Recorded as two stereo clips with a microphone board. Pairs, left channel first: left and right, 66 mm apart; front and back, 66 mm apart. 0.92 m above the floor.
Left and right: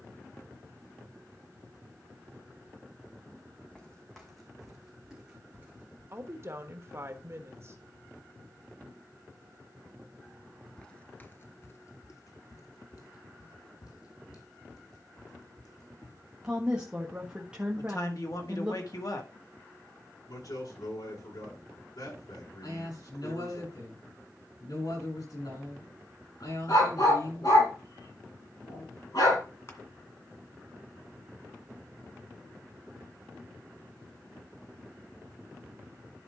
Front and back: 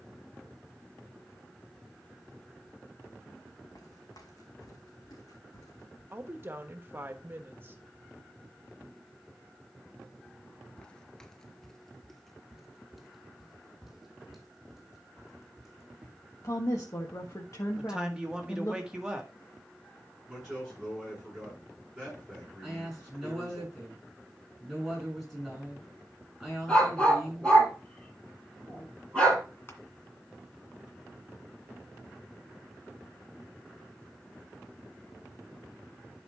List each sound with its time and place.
3.7 s footsteps: 20° left, 2.5 m; by 6.0 s 20° right, 3 m
6.1 s a woman speaking: 125° right, 1.2 m
10.8 s footsteps: 40° left, 0.9 m; by 16.2 s 100° left, 4 m
16.4 s a woman speaking: 15° right, 1.4 m
17.8 s a man speaking: 105° left, 1.8 m
20.3 s a man speaking: 100° left, 7.5 m
22.6 s a man speaking: 90° left, 8 m
26.7 s a dog barking: 75° left, 6 m
29.7 s crushing: 50° left, 1.9 m